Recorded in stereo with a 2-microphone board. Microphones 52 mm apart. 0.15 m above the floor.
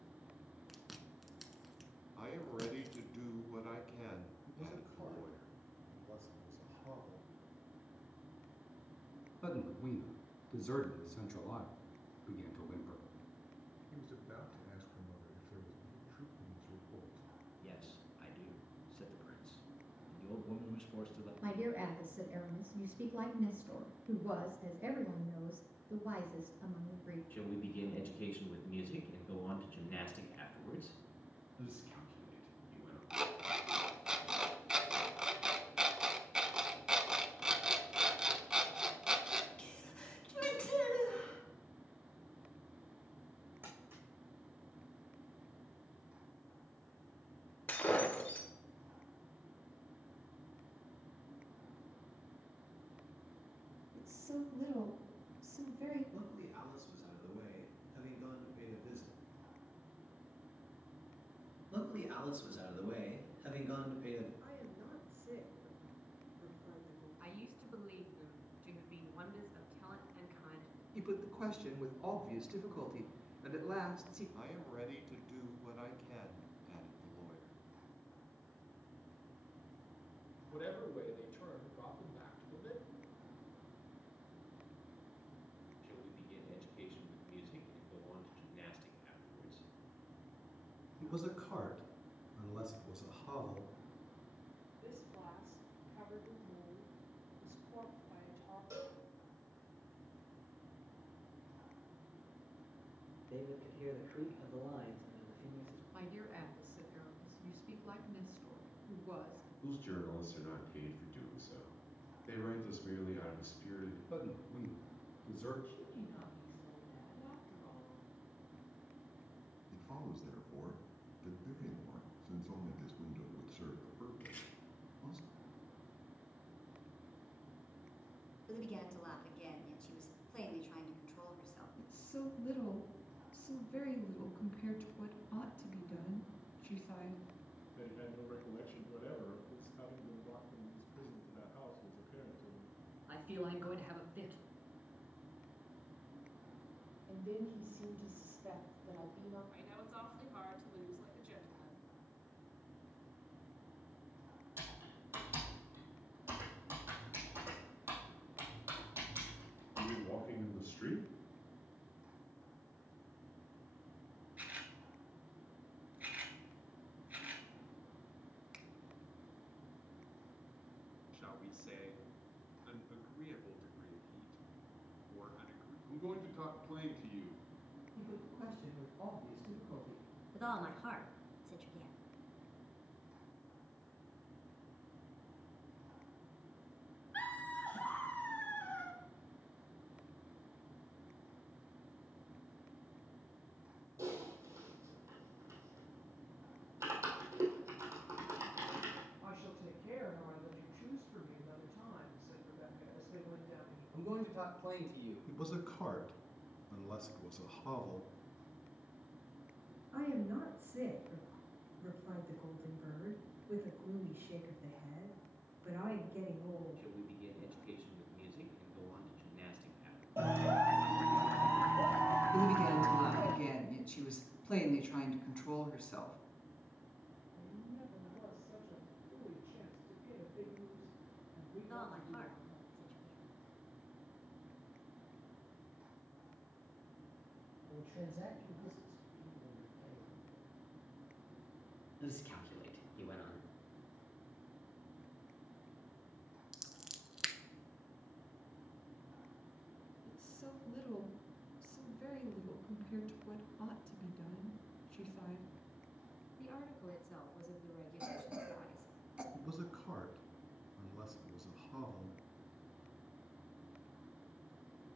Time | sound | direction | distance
0.7 | chewing | centre (ahead or behind) | 0.7 m
2.2 | a man speaking | 10° right (ahead or behind) | 1.1 m
4.5 | a man speaking | 65° right (ahead or behind) | 2.5 m
9.4 | a man speaking | 25° left (ahead or behind) | 1.3 m
13.9 | a man speaking | 30° right (ahead or behind) | 1.3 m
17.6 | a man speaking | 20° left (ahead or behind) | 1.2 m
21.4 | a woman speaking | 40° right (ahead or behind) | 2.5 m
27.3 | a man speaking | 40° left (ahead or behind) | 2.5 m
31.6 | a man speaking | 40° right (ahead or behind) | 1.9 m
33.1 | an alarm clock | 15° right (ahead or behind) | 0.6 m
39.6 | a sneeze | 25° left (ahead or behind) | 1.7 m
43.6 | crumpling | 45° right (ahead or behind) | 3.5 m
47.7 | breaking glass | 40° left (ahead or behind) | 1.2 m
53.9 | a woman speaking | 70° right (ahead or behind) | 3 m
56.1 | a man speaking | 60° right (ahead or behind) | 3 m
61.7 | a man speaking | 30° right (ahead or behind) | 3 m
64.4 | a woman speaking | 55° right (ahead or behind) | 1.7 m
67.2 | a woman speaking | 30° right (ahead or behind) | 1.4 m
70.9 | a woman speaking | 20° right (ahead or behind) | 1.1 m
74.3 | a man speaking | 5° right (ahead or behind) | 1.0 m
80.5 | a man speaking | 35° left (ahead or behind) | 2 m
85.8 | a man speaking | 20° left (ahead or behind) | 2.5 m
91.0 | a man speaking | 10° right (ahead or behind) | 1.8 m
94.8 | a woman speaking | 60° right (ahead or behind) | 3.5 m
98.7 | a cowbell | 70° right (ahead or behind) | 4 m
103.3 | a man speaking | 45° right (ahead or behind) | 3.5 m
105.9 | a woman speaking | 40° right (ahead or behind) | 1.3 m
109.6 | a man speaking | 50° left (ahead or behind) | 2.5 m
114.1 | a man speaking | 30° left (ahead or behind) | 2 m
115.6 | a woman speaking | 40° left (ahead or behind) | 2.5 m
119.7 | a man speaking | 10° right (ahead or behind) | 1.6 m
124.2 | chopping | 35° left (ahead or behind) | 2 m
128.5 | a woman speaking | 20° left (ahead or behind) | 1.5 m
131.8 | a woman speaking | 35° left (ahead or behind) | 1.7 m
137.8 | a man speaking | 35° left (ahead or behind) | 2 m
143.1 | a man speaking | 40° right (ahead or behind) | 1.4 m
147.1 | a woman speaking | 40° right (ahead or behind) | 3 m
149.5 | a woman speaking | 25° right (ahead or behind) | 1.4 m
154.6 | typing on a keyboard | 55° right (ahead or behind) | 3.5 m
159.8 | a man speaking | 50° left (ahead or behind) | 2.5 m
164.4 | a camera shutter | 35° right (ahead or behind) | 1.1 m
168.5 | a finger snap | 20° right (ahead or behind) | 0.9 m
171.1 | a man speaking | 25° right (ahead or behind) | 1.1 m
175.9 | a man speaking | 30° right (ahead or behind) | 1.2 m
177.9 | a woman speaking | 50° right (ahead or behind) | 1.8 m
180.3 | a woman speaking | 10° right (ahead or behind) | 1.2 m
187.1 | laughter | 35° left (ahead or behind) | 2 m
194.0 | typing on a keyboard | 75° right (ahead or behind) | 2.5 m
199.2 | a woman speaking | 70° right (ahead or behind) | 4 m
203.9 | a man speaking | 70° right (ahead or behind) | 3 m
205.3 | a man speaking | 15° left (ahead or behind) | 1.1 m
209.9 | a woman speaking | 50° right (ahead or behind) | 2.5 m
216.8 | a man speaking | 30° right (ahead or behind) | 1.4 m
220.2 | a clap | 60° right (ahead or behind) | 3 m
222.3 | a woman speaking | 25° left (ahead or behind) | 1.3 m
227.3 | a woman speaking | 45° right (ahead or behind) | 3.5 m
231.6 | a woman speaking | 20° left (ahead or behind) | 1.4 m
237.7 | a man speaking | 45° right (ahead or behind) | 3 m
242.0 | a man speaking | 50° left (ahead or behind) | 2 m
246.5 | scissors | 10° right (ahead or behind) | 0.6 m
250.1 | a woman speaking | 25° left (ahead or behind) | 1.4 m
256.4 | a woman speaking | 20° left (ahead or behind) | 1.1 m
258.0 | a cough | 25° right (ahead or behind) | 1.1 m
259.3 | a man speaking | 10° right (ahead or behind) | 1.4 m